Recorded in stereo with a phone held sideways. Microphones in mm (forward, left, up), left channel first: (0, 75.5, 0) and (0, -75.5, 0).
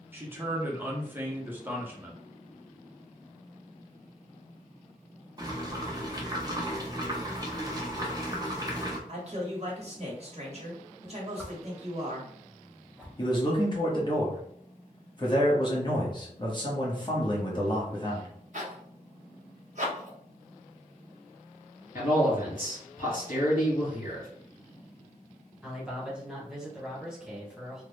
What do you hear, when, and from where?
0.1 s a man speaking: 15° right (ahead or behind), 0.7 m
5.4 s boiling: 25° right (ahead or behind), 0.7 m
9.1 s a man speaking: 45° right (ahead or behind), 1.2 m
11.4 s a whoosh: 5° right (ahead or behind), 1.0 m
13.2 s a man speaking: 30° left (ahead or behind), 1.1 m
18.5 s a zipper: 60° right (ahead or behind), 0.9 m
21.9 s a man speaking: 65° left (ahead or behind), 1.9 m
25.6 s a man speaking: 5° right (ahead or behind), 1.2 m